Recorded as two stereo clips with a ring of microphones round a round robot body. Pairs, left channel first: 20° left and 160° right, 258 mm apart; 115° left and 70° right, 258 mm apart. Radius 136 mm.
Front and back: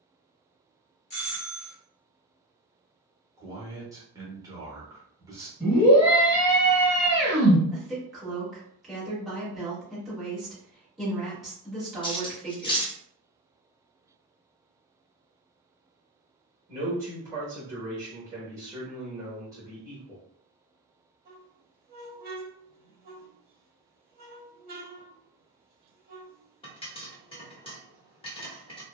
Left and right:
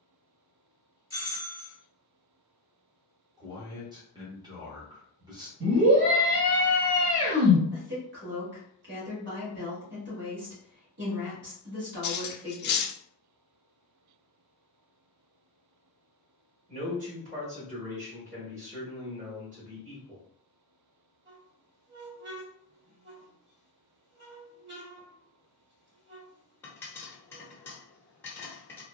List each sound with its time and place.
1.1 s a doorbell: 5° left, 1.6 m
3.4 s a man speaking: 110° right, 0.9 m
5.6 s a scream: 45° right, 1.5 m
7.7 s a woman speaking: 70° right, 1.3 m
12.0 s cutlery clinking: 85° left, 0.6 m
16.7 s a man speaking: 95° right, 1.3 m
21.2 s a squeak: 110° right, 1.5 m
26.6 s a pop: 45° left, 1.0 m